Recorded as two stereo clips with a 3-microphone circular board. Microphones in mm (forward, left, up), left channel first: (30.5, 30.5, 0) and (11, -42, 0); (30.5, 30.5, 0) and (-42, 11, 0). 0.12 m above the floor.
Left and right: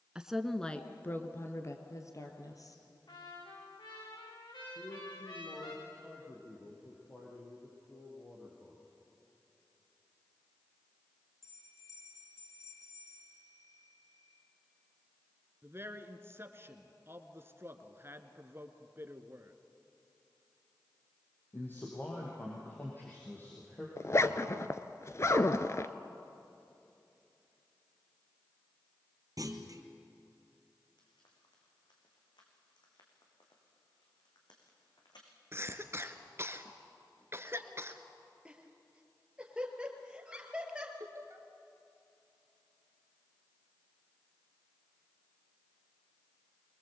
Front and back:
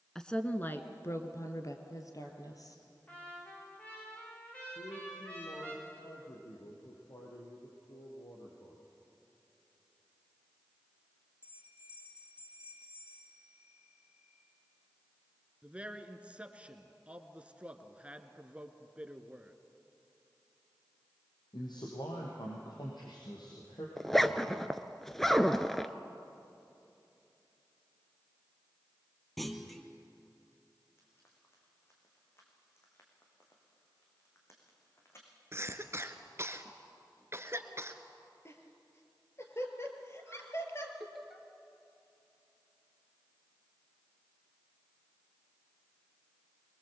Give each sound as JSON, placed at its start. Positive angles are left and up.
{"t": 0.1, "sound": "a woman speaking", "azimuth_deg": -55, "distance_m": 1.2}
{"t": 3.1, "sound": "a trumpet", "azimuth_deg": 85, "distance_m": 6.5}
{"t": 4.8, "sound": "a man speaking", "azimuth_deg": 10, "distance_m": 4.0}
{"t": 11.4, "sound": "a bell", "azimuth_deg": 120, "distance_m": 3.5}
{"t": 15.6, "sound": "a man speaking", "azimuth_deg": -105, "distance_m": 1.4}
{"t": 21.5, "sound": "a man speaking", "azimuth_deg": 15, "distance_m": 3.5}
{"t": 24.0, "sound": "a zipper", "azimuth_deg": 100, "distance_m": 0.8}
{"t": 29.4, "sound": "a clunk", "azimuth_deg": -75, "distance_m": 1.6}
{"t": 31.0, "sound": "frying", "azimuth_deg": 70, "distance_m": 4.0}
{"t": 35.5, "sound": "a cough", "azimuth_deg": -135, "distance_m": 1.4}
{"t": 38.5, "sound": "laughter", "azimuth_deg": -30, "distance_m": 3.0}
{"t": 41.0, "sound": "laughter", "azimuth_deg": -75, "distance_m": 2.0}